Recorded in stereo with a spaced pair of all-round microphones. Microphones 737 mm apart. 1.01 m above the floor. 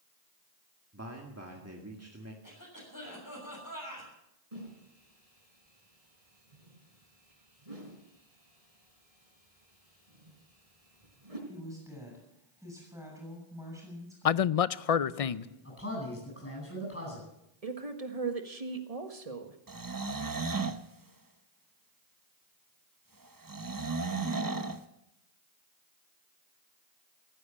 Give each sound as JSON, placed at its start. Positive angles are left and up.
{"t": 0.9, "sound": "a man speaking", "side_deg": -20, "distance_m": 2.0}
{"t": 2.4, "sound": "a cough", "side_deg": 25, "distance_m": 6.5}
{"t": 4.5, "sound": "a whoosh", "side_deg": -50, "distance_m": 4.5}
{"t": 11.5, "sound": "a woman speaking", "side_deg": 0, "distance_m": 6.5}
{"t": 14.2, "sound": "a man speaking", "side_deg": 55, "distance_m": 0.6}
{"t": 15.7, "sound": "a man speaking", "side_deg": 20, "distance_m": 10.0}
{"t": 17.6, "sound": "a woman speaking", "side_deg": -55, "distance_m": 1.7}
{"t": 19.7, "sound": "snoring", "side_deg": -30, "distance_m": 0.8}